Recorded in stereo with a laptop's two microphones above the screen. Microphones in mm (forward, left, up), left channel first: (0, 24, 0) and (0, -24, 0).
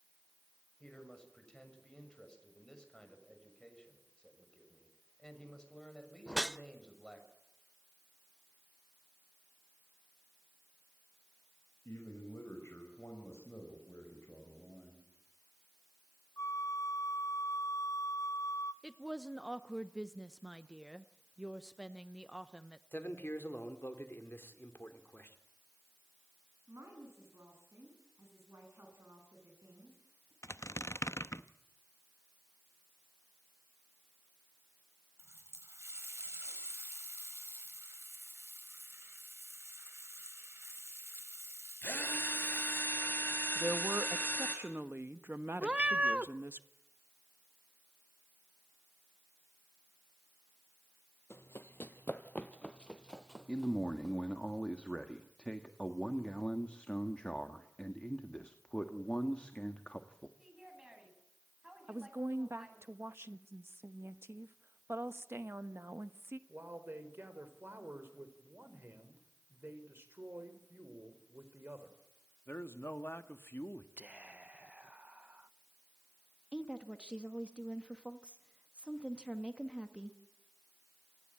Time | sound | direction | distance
0.8 | a man speaking | 15° left (ahead or behind) | 6.5 m
6.3 | a whoosh | 5° left (ahead or behind) | 0.7 m
11.8 | a man speaking | 65° left (ahead or behind) | 4.5 m
16.4 | a flute | 70° left (ahead or behind) | 0.6 m
18.8 | a woman speaking | 10° right (ahead or behind) | 0.6 m
22.9 | a man speaking | 45° left (ahead or behind) | 3 m
26.7 | a woman speaking | 65° right (ahead or behind) | 9.5 m
30.4 | a squeak | 80° left | 0.8 m
35.2 | a running tap | 60° right (ahead or behind) | 4 m
41.8 | a drill | 40° left (ahead or behind) | 6 m
43.5 | a woman speaking | 50° right (ahead or behind) | 1.1 m
45.6 | a cat meowing | 25° right (ahead or behind) | 0.5 m
51.3 | running footsteps | 55° left (ahead or behind) | 2 m
53.5 | a man speaking | 20° left (ahead or behind) | 1.6 m
60.4 | a woman speaking | 15° right (ahead or behind) | 9 m
61.9 | a woman speaking | 60° right (ahead or behind) | 1.0 m
66.5 | a man speaking | 50° right (ahead or behind) | 4 m
72.5 | a man speaking | 45° left (ahead or behind) | 1.4 m
74.0 | whispering | 30° right (ahead or behind) | 0.6 m
76.5 | a woman speaking | 20° right (ahead or behind) | 1.3 m